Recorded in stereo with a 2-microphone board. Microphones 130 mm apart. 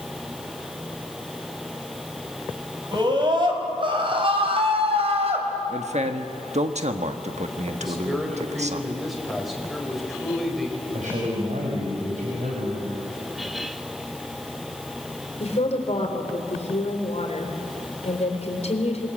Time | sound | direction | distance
2.9 | a scream | 35° right (ahead or behind) | 4.5 m
5.7 | a man speaking | 60° right (ahead or behind) | 1.4 m
7.8 | a man speaking | centre (ahead or behind) | 4.5 m
10.9 | a man speaking | 85° right | 4.5 m
15.4 | a woman speaking | 60° left (ahead or behind) | 3.5 m